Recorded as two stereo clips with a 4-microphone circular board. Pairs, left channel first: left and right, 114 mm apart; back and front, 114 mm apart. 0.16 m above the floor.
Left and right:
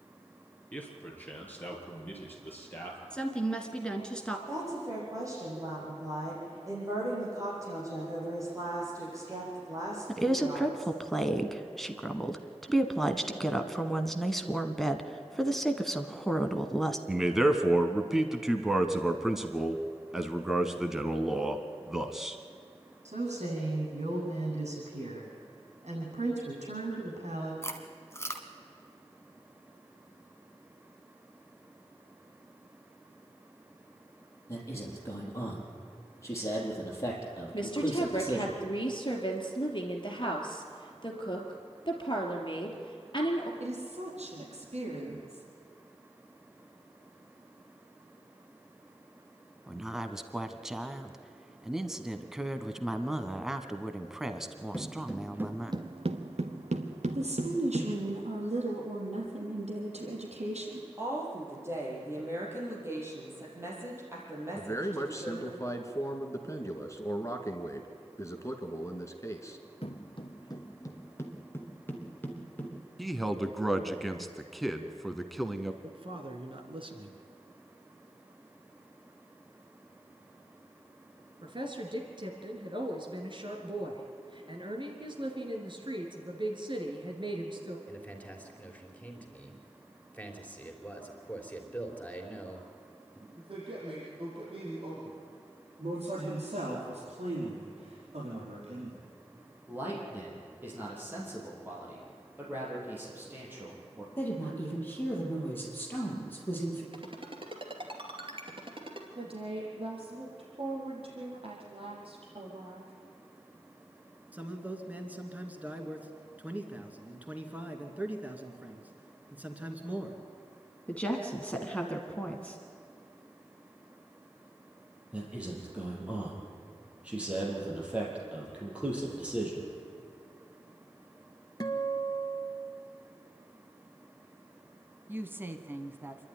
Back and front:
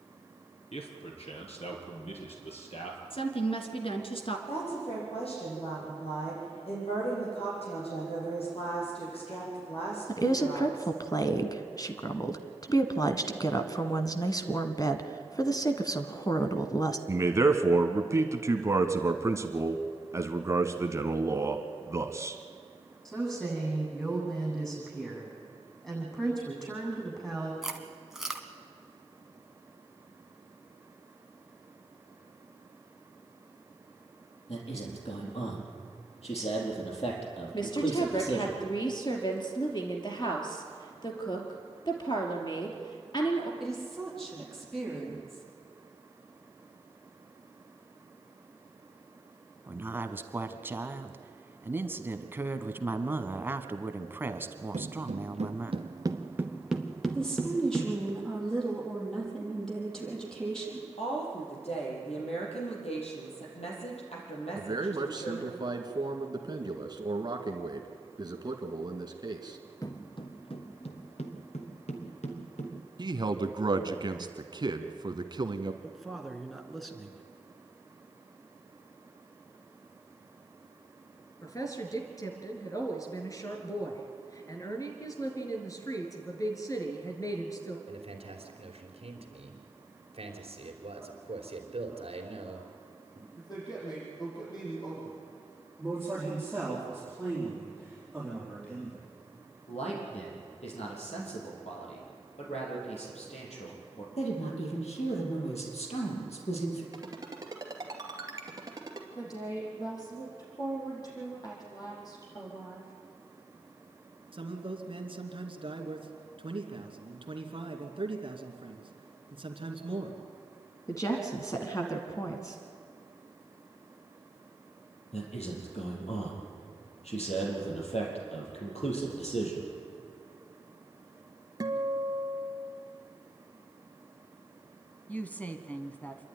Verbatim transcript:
If perchance thou committest the staff... Something must be done to stop... That's a fair question, Black replied, inverting the cocktail jug over his glass to extract the glass... It is a dreadful plague, she grumbled, to be obliged to get up from one's nice warm bed for the sake of some horrid old lust. You may therefore repeat the two parts of our principle as regards to the general law, thus. So saying, the old man disappeared, and the prince returned to the palace... That isn't going on, she said with an effect of... Mister Tebrick had three servants living in the house, the cook, the parlor maid, and an... It is such an experience. When I was quite a child, an incident occurred which my mother afterward impressed more strongly on my mind. The Spanish women are little or nothing indebted to education. All through the day, the American legation sent message after message. A very much simplified form of the pendulous or rocking weight is applicable in this case. He held a grudge against the kid for the killing of... But Father, you're not listening. Professor Dick Tipton had always been a sharp boy, and earning his living in the streets of a big city had made him still... And a fantastic notion came to me. Fantasy it was, of course, yet built, I know. If they get me, they'll get me in the open. Mozart himself was plainly of an American. Light, then, is not a sensible quality, but rather a substantial or... They did not even hear the noise of stones was in... The day thus looked forward to at last arrived. Some of those men sometimes die worth twenty thousand, and twenty-five, and thirty thousand francs, and sometimes more. The Jackson set have their points. That isn't going on, she said with an effect of conclusive decision. You say things that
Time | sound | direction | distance
0.7 | a man speaking | 165° left | 3.5 m
3.1 | a woman speaking | 170° left | 2 m
4.5 | a woman speaking | 150° right | 9 m
10.1 | a woman speaking | 175° left | 1.2 m
17.1 | a man speaking | 5° right | 1.1 m
23.1 | a woman speaking | 95° right | 8.5 m
27.6 | chewing | 80° left | 1.4 m
34.5 | a man speaking | 155° left | 5 m
37.5 | a woman speaking | 135° left | 3 m
43.6 | a woman speaking | 90° right | 5 m
49.7 | a woman speaking | 10° right | 1.0 m
54.7 | footsteps | 10° left | 1.6 m
57.1 | a woman speaking | 95° right | 5 m
61.0 | a woman speaking | 155° right | 5.5 m
64.5 | a man speaking | 35° left | 1.7 m
69.8 | footsteps | 120° left | 1.1 m
73.0 | a man speaking | straight ahead | 1.3 m
75.8 | a man speaking | 90° right | 1.9 m
81.4 | a woman speaking | 125° right | 3 m
87.9 | a man speaking | 15° left | 3 m
93.3 | a man speaking | 125° right | 6.5 m
95.8 | a man speaking | 90° right | 5 m
99.7 | a man speaking | 160° right | 5.5 m
104.2 | a woman speaking | 160° left | 5 m
106.9 | a ringtone | 55° right | 2.5 m
109.2 | a woman speaking | 125° right | 6.5 m
114.3 | a man speaking | 15° right | 2.5 m
120.9 | a woman speaking | 160° left | 1.5 m
125.1 | a man speaking | 170° right | 5.5 m
131.6 | a guitar | 45° left | 1.5 m
135.1 | a woman speaking | 125° right | 1.2 m